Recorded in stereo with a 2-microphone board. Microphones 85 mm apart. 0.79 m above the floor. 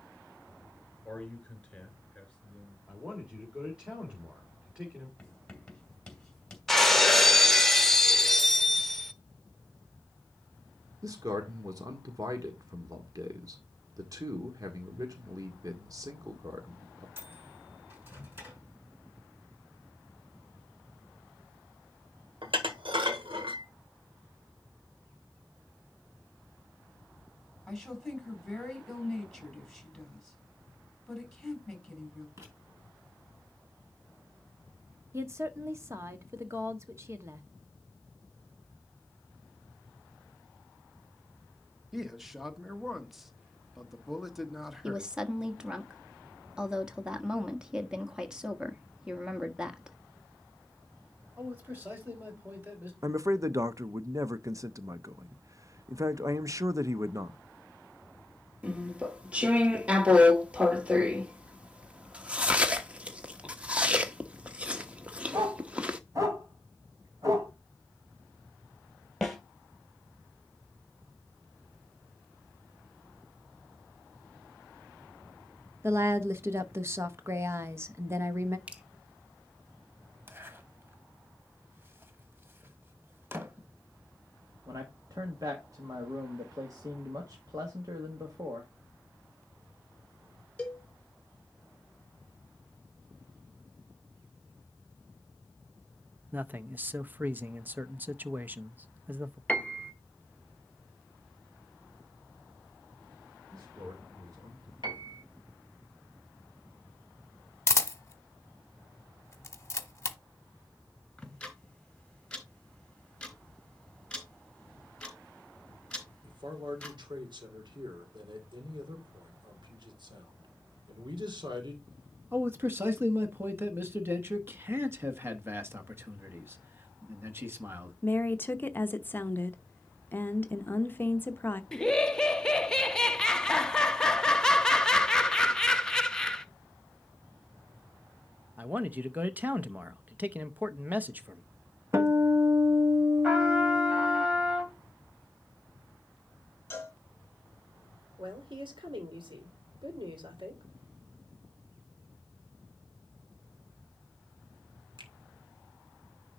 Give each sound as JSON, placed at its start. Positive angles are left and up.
{"t": 1.1, "sound": "a man speaking", "side_deg": 10, "distance_m": 4.0}
{"t": 2.9, "sound": "a man speaking", "side_deg": -15, "distance_m": 2.0}
{"t": 5.2, "sound": "writing", "side_deg": 5, "distance_m": 2.5}
{"t": 6.7, "sound": "breaking glass", "side_deg": 5, "distance_m": 0.9}
{"t": 11.0, "sound": "a man speaking", "side_deg": -45, "distance_m": 1.6}
{"t": 17.2, "sound": "a microwave", "side_deg": -25, "distance_m": 6.0}
{"t": 22.4, "sound": "dishes clattering", "side_deg": -80, "distance_m": 1.6}
{"t": 27.7, "sound": "a woman speaking", "side_deg": 0, "distance_m": 4.5}
{"t": 32.4, "sound": "writing", "side_deg": -35, "distance_m": 3.0}
{"t": 35.1, "sound": "a woman speaking", "side_deg": -35, "distance_m": 1.1}
{"t": 41.9, "sound": "a man speaking", "side_deg": -5, "distance_m": 1.1}
{"t": 44.8, "sound": "a woman speaking", "side_deg": -10, "distance_m": 1.3}
{"t": 51.4, "sound": "a man speaking", "side_deg": -25, "distance_m": 3.5}
{"t": 53.0, "sound": "a man speaking", "side_deg": -40, "distance_m": 0.5}
{"t": 58.6, "sound": "chewing", "side_deg": -15, "distance_m": 0.9}
{"t": 65.3, "sound": "a dog barking", "side_deg": -40, "distance_m": 2.5}
{"t": 69.2, "sound": "a snare drum", "side_deg": 0, "distance_m": 3.0}
{"t": 75.8, "sound": "a woman speaking", "side_deg": -30, "distance_m": 0.9}
{"t": 78.7, "sound": "dripping", "side_deg": -15, "distance_m": 1.0}
{"t": 80.3, "sound": "a zipper", "side_deg": -25, "distance_m": 1.2}
{"t": 84.7, "sound": "a man speaking", "side_deg": -45, "distance_m": 1.5}
{"t": 90.6, "sound": "a cowbell", "side_deg": 10, "distance_m": 3.0}
{"t": 96.3, "sound": "a man speaking", "side_deg": -20, "distance_m": 0.5}
{"t": 99.5, "sound": "a piano", "side_deg": 20, "distance_m": 0.9}
{"t": 103.5, "sound": "a man speaking", "side_deg": -45, "distance_m": 3.0}
{"t": 104.8, "sound": "a piano", "side_deg": -60, "distance_m": 2.5}
{"t": 107.7, "sound": "a camera shutter", "side_deg": 30, "distance_m": 1.3}
{"t": 111.2, "sound": "ticking", "side_deg": 10, "distance_m": 3.5}
{"t": 116.2, "sound": "a man speaking", "side_deg": -65, "distance_m": 2.5}
{"t": 122.3, "sound": "a man speaking", "side_deg": -25, "distance_m": 1.3}
{"t": 128.0, "sound": "a woman speaking", "side_deg": 25, "distance_m": 0.8}
{"t": 131.7, "sound": "laughter", "side_deg": 10, "distance_m": 0.8}
{"t": 138.6, "sound": "a man speaking", "side_deg": -20, "distance_m": 0.5}
{"t": 141.9, "sound": "a guitar", "side_deg": -30, "distance_m": 1.0}
{"t": 143.2, "sound": "a trumpet", "side_deg": -15, "distance_m": 1.5}
{"t": 146.7, "sound": "a cowbell", "side_deg": 25, "distance_m": 1.7}
{"t": 148.2, "sound": "a woman speaking", "side_deg": -75, "distance_m": 2.5}
{"t": 155.0, "sound": "a finger snap", "side_deg": -70, "distance_m": 1.9}